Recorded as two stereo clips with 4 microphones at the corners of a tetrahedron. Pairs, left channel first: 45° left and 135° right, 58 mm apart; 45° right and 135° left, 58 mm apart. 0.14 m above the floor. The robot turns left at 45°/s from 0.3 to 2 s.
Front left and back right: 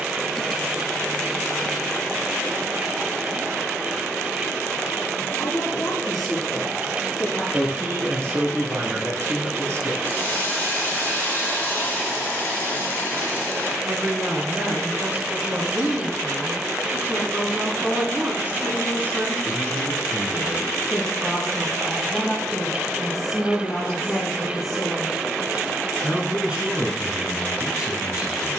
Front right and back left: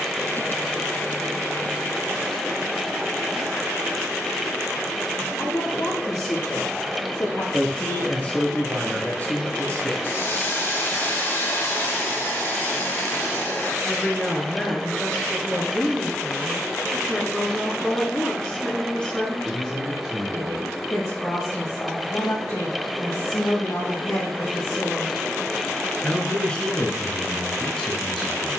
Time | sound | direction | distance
5.4 | a woman speaking | 40° right | 4 m
7.5 | a man speaking | 100° right | 2 m
10.0 | a hiss | 15° right | 4 m
13.8 | a woman speaking | 110° right | 1.7 m
19.4 | a man speaking | 145° right | 2 m
20.9 | a woman speaking | 45° right | 3.5 m
26.0 | a man speaking | 90° right | 1.6 m